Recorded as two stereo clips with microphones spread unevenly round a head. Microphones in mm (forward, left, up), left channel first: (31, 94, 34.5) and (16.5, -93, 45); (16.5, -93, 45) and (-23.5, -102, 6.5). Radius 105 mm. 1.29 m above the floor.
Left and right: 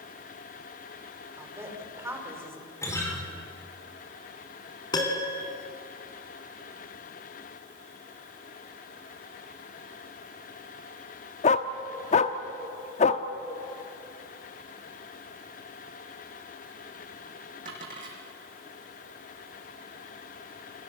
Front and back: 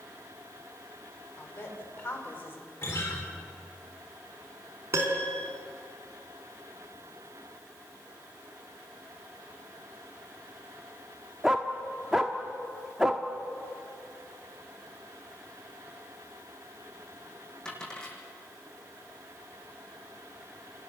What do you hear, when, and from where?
1.4 s a woman speaking: 20° right, 5 m
2.8 s a guitar: 10° left, 5.5 m
4.9 s a piano: 155° left, 4 m
11.4 s a dog barking: 45° left, 1.0 m
17.6 s a dropped coin: 50° right, 10 m